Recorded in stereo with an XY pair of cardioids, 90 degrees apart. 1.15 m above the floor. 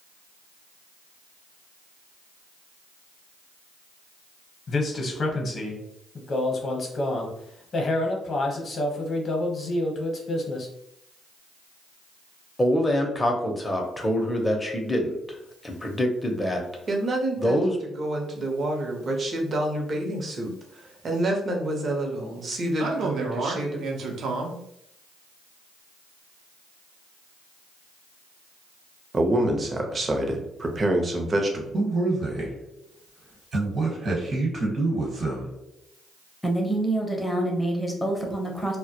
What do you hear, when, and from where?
4.7 s a man speaking: 50° left, 0.8 m
6.2 s a man speaking: 50° left, 0.8 m
12.6 s a man speaking: 15° left, 0.6 m
16.9 s a woman speaking: 45° right, 0.7 m
22.8 s a man speaking: 70° right, 0.6 m
29.1 s a man speaking: 35° right, 0.6 m
31.7 s a man speaking: 55° right, 1.1 m
36.4 s a woman speaking: 15° left, 0.6 m